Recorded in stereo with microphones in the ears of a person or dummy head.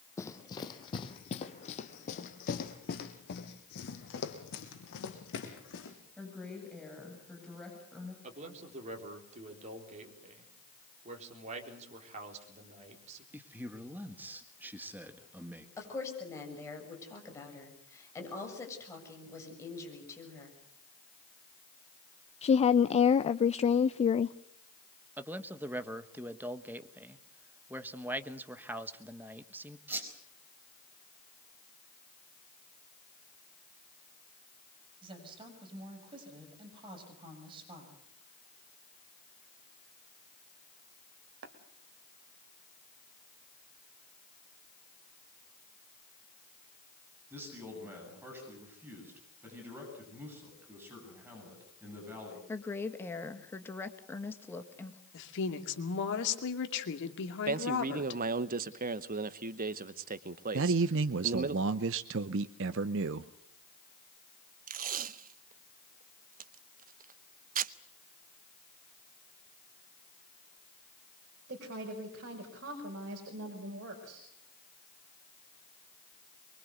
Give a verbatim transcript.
Her grave air, her direct ermit. A glimpse of the river through a dull gateway, where some wagons were housed for the night. If he relents, she said, amazed. Of course the men there would talk about her, and all such talking was an injury to her. She had an air of restrained fury. A glimpse of the river through a dull gateway, where some wagons were housed for the night, seemed... Zevstok was more inquisitive and paused upon this spot. This the old man harshly refused, but he directed Musa to a certain hamlet in the valley. Her grave air, her direct, earnest look, and the phoenix modestly retreated behind Fancy Robert. Reading of my own disappearance within a few days of its taking place. That evening was the, the longest Toby ever knew. They tried every kind of compromise, but none of them works.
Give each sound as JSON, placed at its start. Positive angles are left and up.
{"t": 0.2, "sound": "running footsteps", "side_deg": 15, "distance_m": 2.5}
{"t": 6.2, "sound": "a woman speaking", "side_deg": 5, "distance_m": 7.5}
{"t": 8.2, "sound": "a man speaking", "side_deg": -40, "distance_m": 4.0}
{"t": 13.3, "sound": "a man speaking", "side_deg": -10, "distance_m": 1.7}
{"t": 15.8, "sound": "a woman speaking", "side_deg": 15, "distance_m": 7.0}
{"t": 22.4, "sound": "a woman speaking", "side_deg": 35, "distance_m": 0.5}
{"t": 25.2, "sound": "a man speaking", "side_deg": -10, "distance_m": 1.3}
{"t": 29.9, "sound": "a squeak", "side_deg": -15, "distance_m": 4.5}
{"t": 35.0, "sound": "a woman speaking", "side_deg": -35, "distance_m": 6.0}
{"t": 41.4, "sound": "tapping", "side_deg": -65, "distance_m": 2.0}
{"t": 47.3, "sound": "a man speaking", "side_deg": -15, "distance_m": 9.5}
{"t": 52.5, "sound": "a woman speaking", "side_deg": 10, "distance_m": 2.0}
{"t": 55.1, "sound": "a woman speaking", "side_deg": 70, "distance_m": 2.5}
{"t": 57.5, "sound": "a man speaking", "side_deg": -45, "distance_m": 1.0}
{"t": 60.5, "sound": "a man speaking", "side_deg": -70, "distance_m": 0.7}
{"t": 64.7, "sound": "tape being pulled", "side_deg": -45, "distance_m": 0.6}
{"t": 71.5, "sound": "a woman speaking", "side_deg": -65, "distance_m": 5.0}